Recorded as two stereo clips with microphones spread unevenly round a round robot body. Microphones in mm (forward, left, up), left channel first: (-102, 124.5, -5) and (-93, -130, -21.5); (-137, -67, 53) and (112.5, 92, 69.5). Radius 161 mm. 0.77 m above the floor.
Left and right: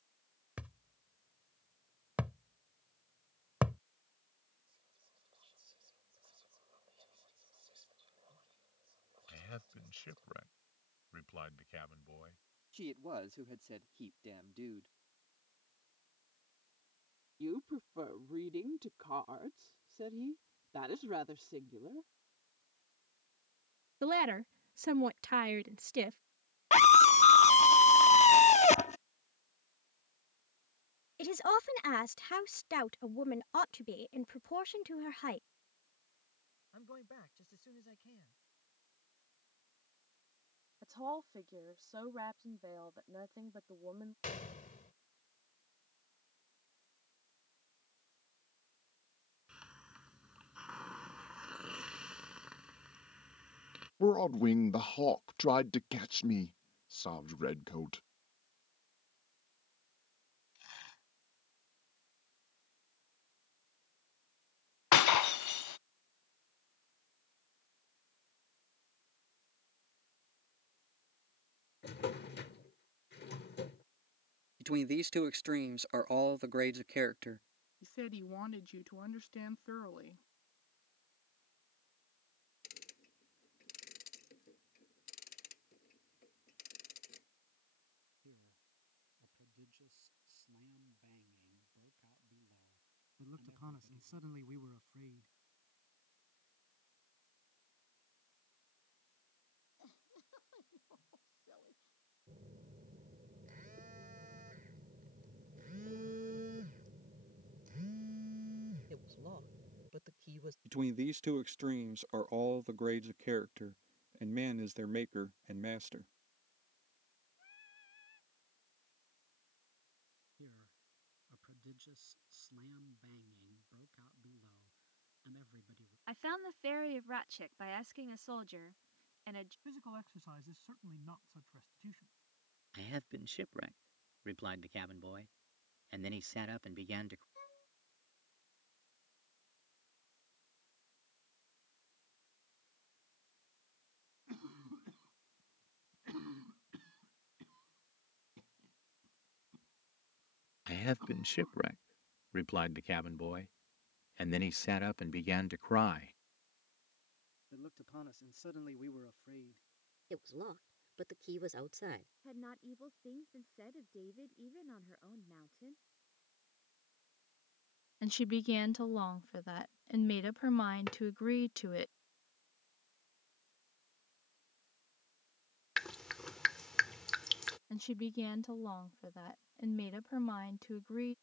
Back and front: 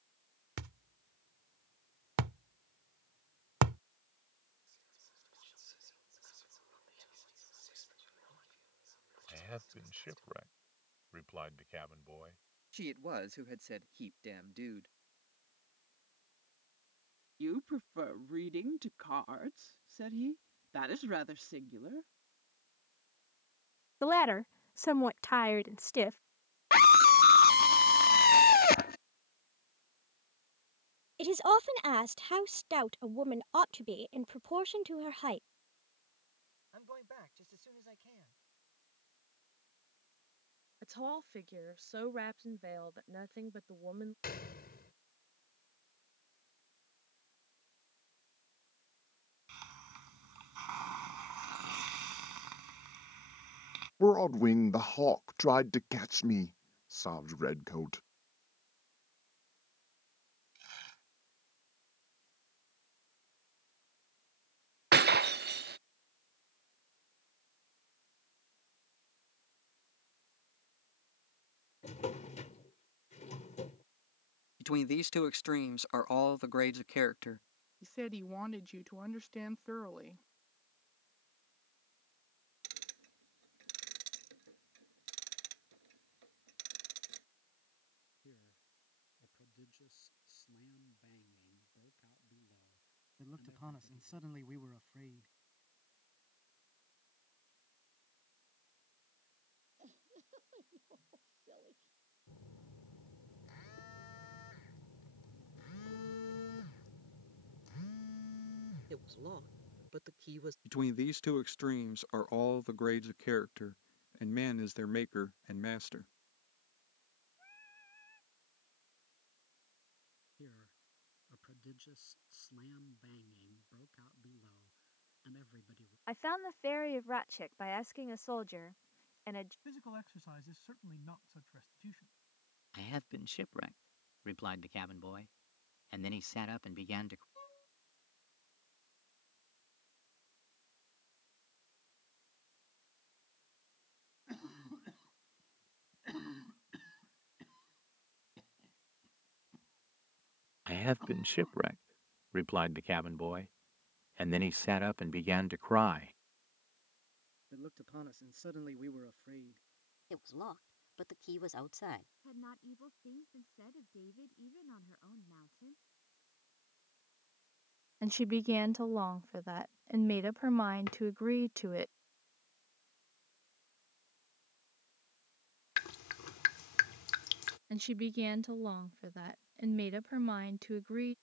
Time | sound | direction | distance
0.6 | a thud | straight ahead | ?
4.7 | whispering | 15° right | ?
9.3 | a man speaking | 115° left | ?
12.7 | a woman speaking | 20° right | ?
17.4 | a woman speaking | 15° right | ?
24.0 | a woman speaking | 75° right | ?
26.7 | a scream | 155° left | ?
31.2 | a woman speaking | 90° left | ?
36.7 | a man speaking | 40° left | ?
40.8 | a woman speaking | 15° right | ?
44.2 | a gunshot | 150° left | ?
49.5 | a hiss | straight ahead | ?
54.0 | a man speaking | 150° left | ?
60.5 | tearing paper | 65° left | ?
64.9 | breaking glass | 90° left | ?
71.8 | a drawer | 145° left | ?
74.6 | a man speaking | 135° right | ?
77.8 | a woman speaking | 125° left | ?
82.6 | ticking | 30° left | ?
88.2 | a man speaking | 100° right | ?
93.2 | a man speaking | 55° right | ?
99.8 | a giggle | 100° left | ?
102.3 | a phone buzzing | 145° right | ?
108.9 | a woman speaking | 25° right | ?
110.7 | a man speaking | 140° right | ?
117.4 | singing | 130° left | ?
120.4 | a man speaking | 100° right | ?
126.1 | a woman speaking | 70° right | ?
129.7 | a man speaking | 105° right | ?
132.7 | a man speaking | 125° right | ?
137.3 | a violin | 140° left | ?
144.3 | a cough | 55° right | ?
150.7 | a man speaking | 115° left | ?
157.5 | a man speaking | 75° left | ?
160.1 | a woman speaking | 135° right | ?
162.2 | a woman speaking | straight behind | ?
168.0 | a woman speaking | 115° left | ?
170.9 | a drawer | straight behind | ?
175.8 | dripping | straight behind | ?
177.7 | a woman speaking | 15° left | ?